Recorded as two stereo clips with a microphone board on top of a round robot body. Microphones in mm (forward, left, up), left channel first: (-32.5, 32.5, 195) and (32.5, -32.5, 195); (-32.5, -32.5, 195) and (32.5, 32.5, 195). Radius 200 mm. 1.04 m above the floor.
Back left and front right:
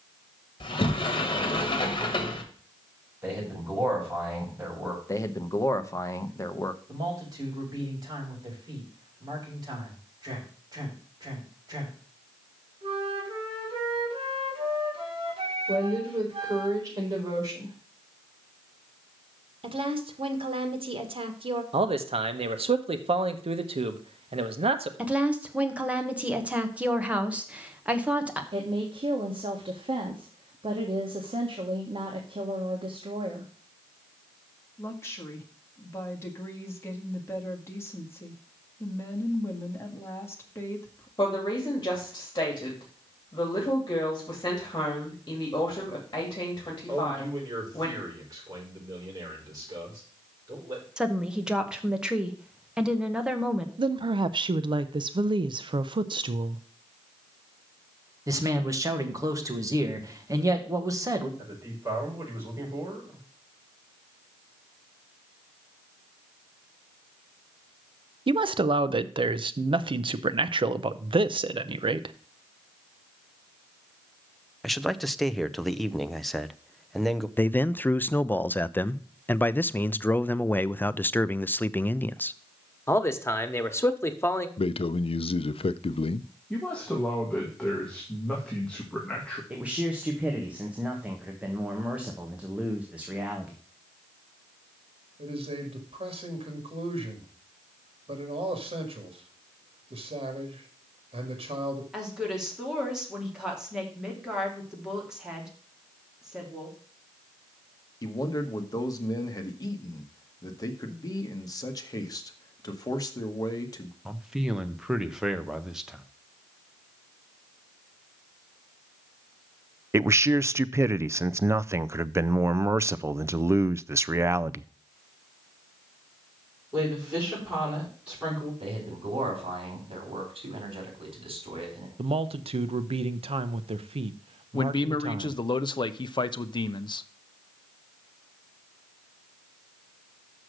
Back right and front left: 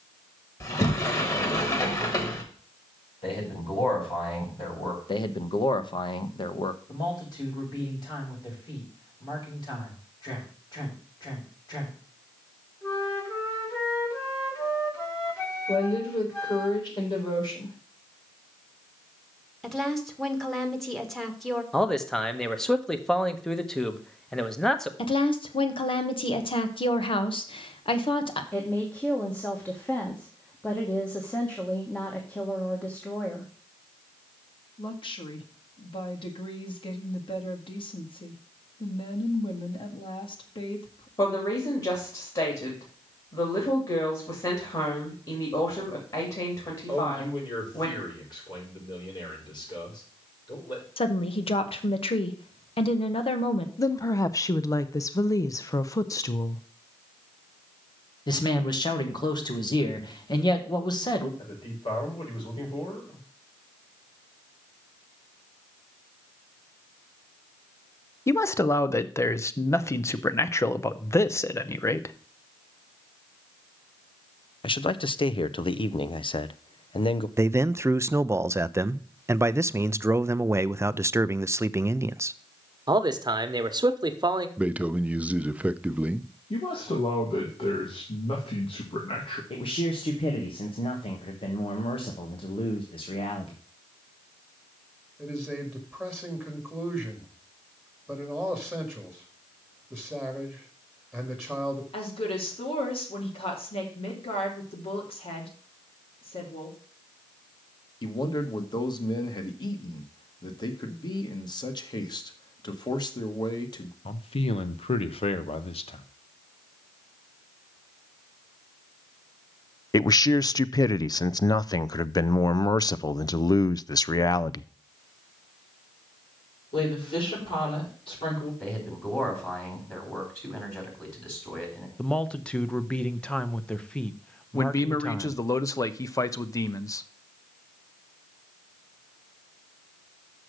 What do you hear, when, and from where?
0.6 s a sliding door: 170° left, 1.7 m
3.2 s a man speaking: 115° right, 6 m
5.1 s a man speaking: 170° right, 0.9 m
6.9 s a man speaking: 95° right, 5 m
12.8 s a flute: 75° right, 4.5 m
15.7 s a woman speaking: 95° right, 4 m
19.6 s a woman speaking: 50° right, 1.8 m
21.7 s a man speaking: 50° right, 1.0 m
25.0 s a woman speaking: 120° right, 1.5 m
28.5 s a woman speaking: 60° right, 1.7 m
34.8 s a woman speaking: 160° right, 1.8 m
41.2 s a woman speaking: 170° right, 3 m
46.9 s a man speaking: 100° right, 5 m
51.0 s a woman speaking: 125° right, 1.0 m
53.8 s a woman speaking: 80° right, 0.5 m
58.3 s a man speaking: 100° right, 1.9 m
61.4 s a man speaking: 105° right, 6 m
68.3 s a man speaking: 75° right, 0.6 m
74.6 s a man speaking: 135° right, 0.7 m
77.4 s a man speaking: 80° left, 0.6 m
82.9 s a man speaking: 75° left, 1.2 m
84.6 s a man speaking: 120° left, 0.5 m
86.5 s a man speaking: 145° right, 2 m
89.5 s a man speaking: 120° right, 1.4 m
95.2 s a man speaking: 45° right, 2.0 m
101.9 s a woman speaking: 130° right, 3 m
108.0 s a man speaking: 175° right, 1.3 m
114.0 s a man speaking: 130° right, 0.8 m
119.9 s a man speaking: 100° right, 0.5 m
126.7 s a woman speaking: 125° right, 5 m
128.6 s a man speaking: 60° right, 4.5 m
132.0 s a man speaking: 55° right, 0.7 m
134.5 s a man speaking: 170° left, 0.6 m